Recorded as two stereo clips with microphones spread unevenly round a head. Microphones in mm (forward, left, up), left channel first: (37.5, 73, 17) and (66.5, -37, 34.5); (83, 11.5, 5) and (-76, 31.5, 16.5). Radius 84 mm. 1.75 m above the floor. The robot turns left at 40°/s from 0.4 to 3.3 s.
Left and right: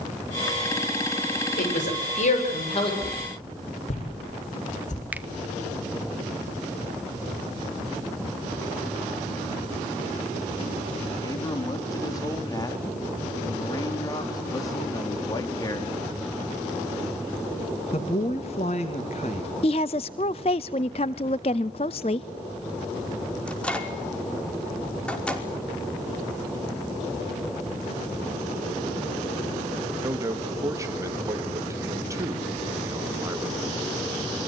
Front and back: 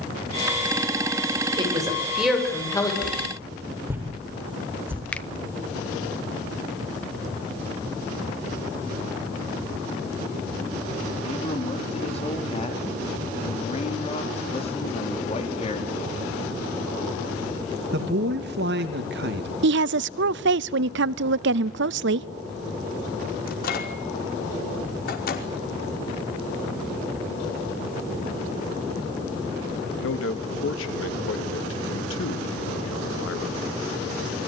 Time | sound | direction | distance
1.6 | a woman speaking | 115° left | 8 m
3.0 | a whoosh | 110° left | 8 m
5.1 | a finger snap | 90° right | 0.6 m
11.2 | a man speaking | 45° left | 5 m
17.9 | a man speaking | 155° left | 3 m
19.6 | a woman speaking | 160° left | 0.6 m
23.5 | a microwave | 25° left | 5 m
29.9 | a man speaking | 15° right | 2 m